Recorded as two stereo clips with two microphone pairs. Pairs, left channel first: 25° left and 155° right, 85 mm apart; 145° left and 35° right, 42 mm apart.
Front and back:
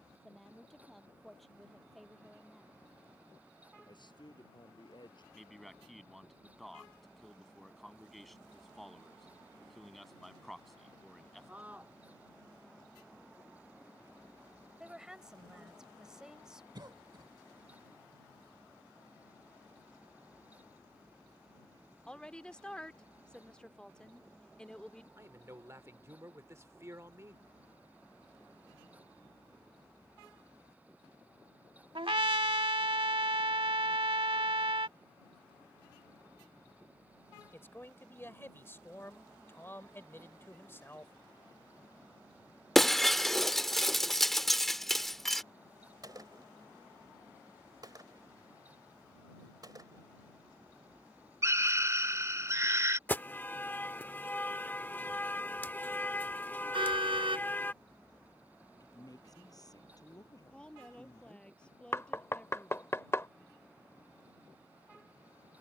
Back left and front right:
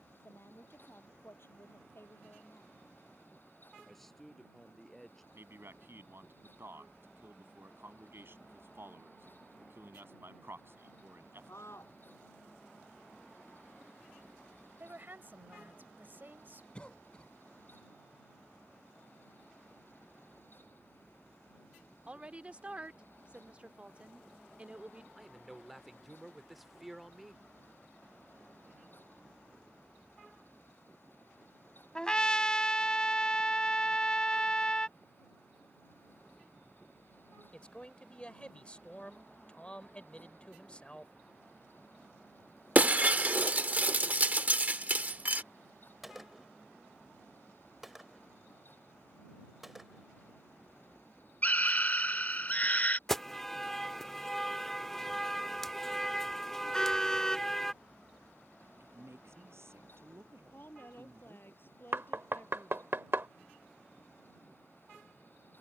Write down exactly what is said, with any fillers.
If the man were to come, fortune would have favored her in that. I stood upon the edge. Maybe Rakid wanted the dog to kill before a congregation of his followers, killing us by proxy or in effort. They were handsome lads with the same spirit. All ready to start, said Mister Fulton, and it will be... I am in no laughing humor with this fear on me. It's going to be a heavy storm, Tom admitted to himself.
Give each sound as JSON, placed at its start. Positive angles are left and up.
{"t": 0.1, "sound": "a woman speaking", "azimuth_deg": 115}
{"t": 3.9, "sound": "a man speaking", "azimuth_deg": 60}
{"t": 5.3, "sound": "a man speaking", "azimuth_deg": -60}
{"t": 11.5, "sound": "a scream", "azimuth_deg": 135}
{"t": 14.8, "sound": "a woman speaking", "azimuth_deg": -70}
{"t": 16.8, "sound": "a cough", "azimuth_deg": -160}
{"t": 22.1, "sound": "a woman speaking", "azimuth_deg": -35}
{"t": 25.2, "sound": "a man speaking", "azimuth_deg": -120}
{"t": 31.9, "sound": "a trumpet", "azimuth_deg": -145}
{"t": 37.5, "sound": "a man speaking", "azimuth_deg": 85}
{"t": 42.8, "sound": "breaking glass", "azimuth_deg": -55}
{"t": 46.0, "sound": "a gunshot", "azimuth_deg": -120}
{"t": 51.4, "sound": "a scream", "azimuth_deg": 170}
{"t": 53.1, "sound": "an alarm", "azimuth_deg": 70}
{"t": 56.7, "sound": "a car horn", "azimuth_deg": -140}
{"t": 58.8, "sound": "a woman speaking", "azimuth_deg": -15}
{"t": 60.5, "sound": "a woman speaking", "azimuth_deg": 105}
{"t": 61.9, "sound": "knocking", "azimuth_deg": -25}